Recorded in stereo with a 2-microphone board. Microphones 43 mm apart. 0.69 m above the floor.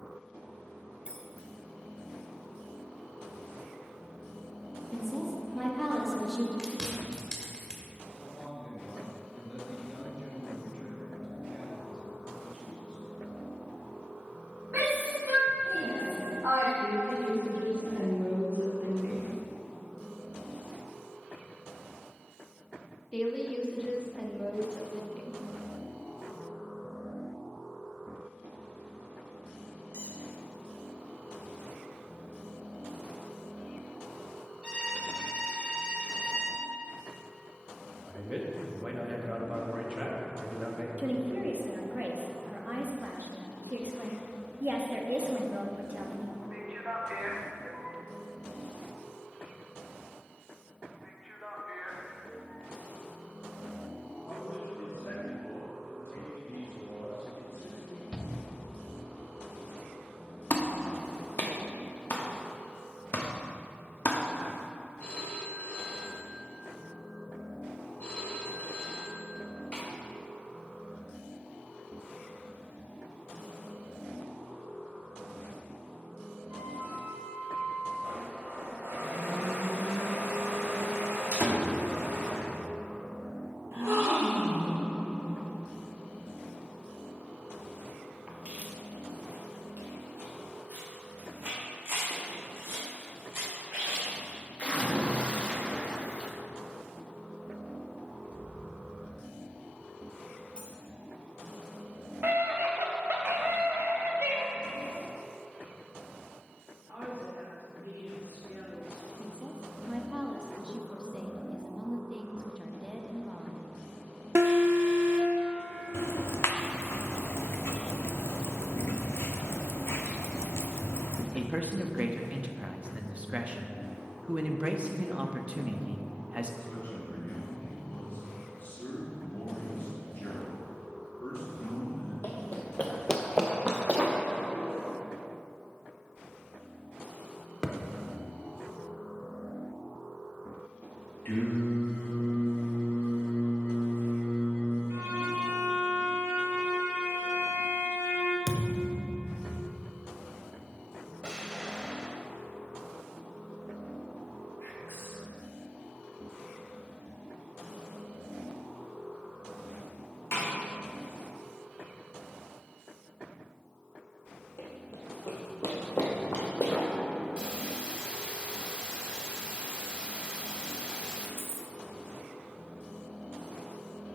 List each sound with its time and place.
1.1 s keys jangling: 30° right (ahead or behind), 0.9 m
4.9 s a woman speaking: centre (ahead or behind), 1.2 m
6.6 s chewing: 15° left (ahead or behind), 1.3 m
8.2 s a man speaking: 25° right (ahead or behind), 1.0 m
14.7 s a shout: 70° right (ahead or behind), 2.5 m
16.8 s a woman speaking: 50° right (ahead or behind), 1.8 m
23.1 s a woman speaking: 25° left (ahead or behind), 0.8 m
29.9 s a squeak: 50° left (ahead or behind), 0.8 m
34.6 s a violin: 25° left (ahead or behind), 1.1 m
38.1 s a man speaking: 25° right (ahead or behind), 0.9 m
41.0 s a woman speaking: 40° right (ahead or behind), 0.8 m
46.4 s a man speaking: 25° right (ahead or behind), 1.3 m
50.9 s a man speaking: 15° right (ahead or behind), 1.3 m
54.3 s a man speaking: 60° left (ahead or behind), 1.0 m
58.1 s a shout: 15° left (ahead or behind), 0.7 m
60.5 s a clap: 55° left (ahead or behind), 0.8 m
65.0 s a phone ringing: 40° left (ahead or behind), 1.6 m
69.7 s a snare drum: 35° left (ahead or behind), 1.8 m
76.5 s a flute: 65° right (ahead or behind), 2 m
78.0 s a blender: 70° right (ahead or behind), 1.5 m
81.3 s a door slam: 45° right (ahead or behind), 1.1 m
83.7 s a gasp: 80° right, 2.5 m
88.3 s footsteps: 30° right (ahead or behind), 0.9 m; by 94.4 s 65° right (ahead or behind), 4 m
94.6 s a splash: 30° left (ahead or behind), 1.1 m
98.2 s an explosion: 55° left (ahead or behind), 1.3 m
100.6 s cutlery clinking: 25° left (ahead or behind), 1.4 m
102.2 s a scream: 50° right (ahead or behind), 0.9 m
106.9 s a woman speaking: 70° right (ahead or behind), 2 m
109.2 s a woman speaking: 20° right (ahead or behind), 0.6 m
114.3 s an alarm: 55° right (ahead or behind), 1.0 m
115.9 s ticking: 70° left (ahead or behind), 0.5 m
121.3 s a man speaking: 30° right (ahead or behind), 0.5 m
126.6 s a man speaking: 50° left (ahead or behind), 1.6 m
132.2 s running footsteps: 60° left (ahead or behind), 1.3 m; by 134.2 s 45° right (ahead or behind), 1.6 m
137.6 s a thud: 5° left (ahead or behind), 0.5 m
141.2 s singing: 60° left (ahead or behind), 2.5 m
144.9 s a violin: 70° right (ahead or behind), 1.7 m
148.5 s a thud: 5° left (ahead or behind), 1.0 m
151.2 s an explosion: 25° right (ahead or behind), 0.6 m
154.6 s whispering: 70° left (ahead or behind), 2.5 m
160.3 s a snare drum: 85° left, 2.5 m
164.6 s running footsteps: 65° left (ahead or behind), 1.5 m; by 166.9 s 40° left (ahead or behind), 1.8 m
167.4 s a hiss: 30° right (ahead or behind), 1.6 m
171.4 s keys jangling: 65° right (ahead or behind), 0.9 m